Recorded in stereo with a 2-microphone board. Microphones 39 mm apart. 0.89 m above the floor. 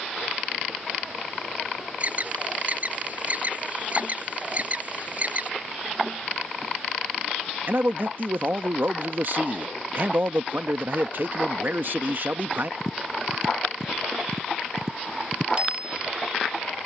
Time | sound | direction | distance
2.0 | an alarm | 35° right (ahead or behind) | ?
7.7 | a man speaking | 55° right (ahead or behind) | ?
12.8 | tapping | 15° right (ahead or behind) | ?
15.6 | a bicycle bell | 25° right (ahead or behind) | ?